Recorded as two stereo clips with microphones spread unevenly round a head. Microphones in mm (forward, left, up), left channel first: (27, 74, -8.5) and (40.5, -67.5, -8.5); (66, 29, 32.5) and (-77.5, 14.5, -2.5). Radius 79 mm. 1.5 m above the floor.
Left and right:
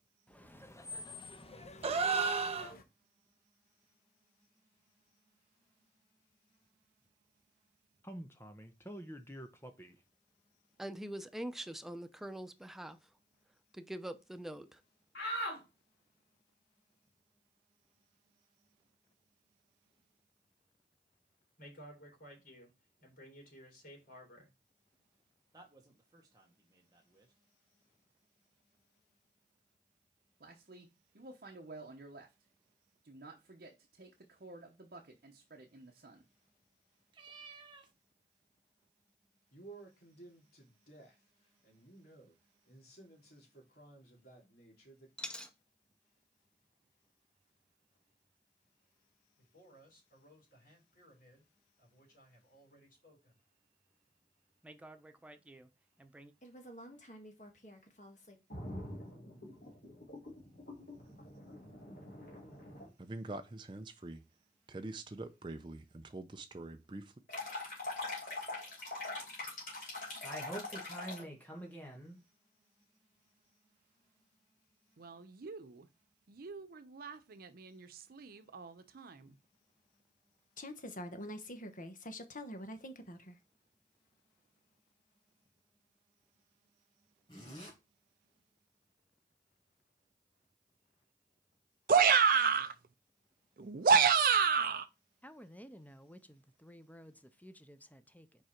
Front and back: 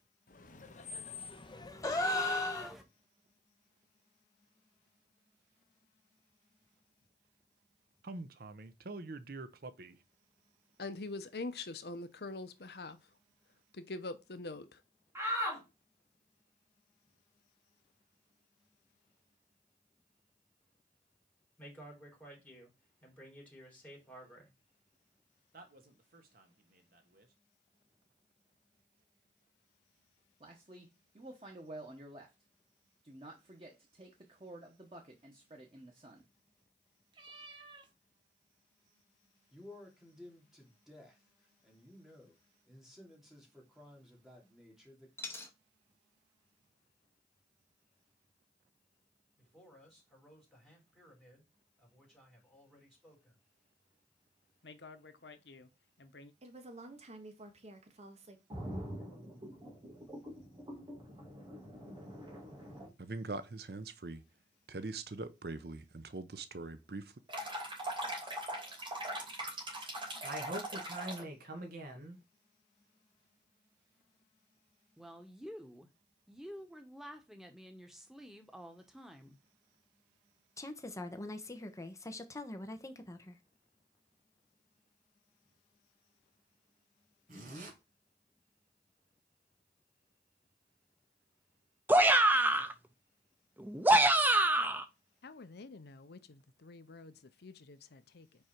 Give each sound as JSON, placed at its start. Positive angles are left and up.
{"t": 0.3, "sound": "laughter", "azimuth_deg": 15, "distance_m": 1.2}
{"t": 1.8, "sound": "a gasp", "azimuth_deg": -50, "distance_m": 1.0}
{"t": 8.0, "sound": "a man speaking", "azimuth_deg": 170, "distance_m": 0.7}
{"t": 10.8, "sound": "a woman speaking", "azimuth_deg": 5, "distance_m": 0.8}
{"t": 15.2, "sound": "a shout", "azimuth_deg": 110, "distance_m": 2.5}
{"t": 21.6, "sound": "a man speaking", "azimuth_deg": 85, "distance_m": 3.5}
{"t": 25.5, "sound": "a man speaking", "azimuth_deg": -155, "distance_m": 1.5}
{"t": 30.4, "sound": "a man speaking", "azimuth_deg": -115, "distance_m": 1.0}
{"t": 37.1, "sound": "a cat meowing", "azimuth_deg": -115, "distance_m": 0.9}
{"t": 39.5, "sound": "a man speaking", "azimuth_deg": 95, "distance_m": 3.0}
{"t": 45.2, "sound": "a dropped coin", "azimuth_deg": 20, "distance_m": 0.8}
{"t": 49.4, "sound": "a man speaking", "azimuth_deg": 95, "distance_m": 4.0}
{"t": 54.6, "sound": "a man speaking", "azimuth_deg": -5, "distance_m": 1.0}
{"t": 56.4, "sound": "a woman speaking", "azimuth_deg": 140, "distance_m": 1.6}
{"t": 58.5, "sound": "a splash", "azimuth_deg": 130, "distance_m": 2.5}
{"t": 63.0, "sound": "a man speaking", "azimuth_deg": -145, "distance_m": 0.7}
{"t": 67.3, "sound": "dripping", "azimuth_deg": 125, "distance_m": 3.0}
{"t": 70.2, "sound": "a man speaking", "azimuth_deg": 175, "distance_m": 1.9}
{"t": 75.0, "sound": "a woman speaking", "azimuth_deg": -85, "distance_m": 0.8}
{"t": 80.6, "sound": "a woman speaking", "azimuth_deg": 70, "distance_m": 1.1}
{"t": 87.3, "sound": "a zipper", "azimuth_deg": 155, "distance_m": 3.0}
{"t": 91.9, "sound": "a shout", "azimuth_deg": -105, "distance_m": 0.5}
{"t": 95.2, "sound": "a woman speaking", "azimuth_deg": 15, "distance_m": 0.7}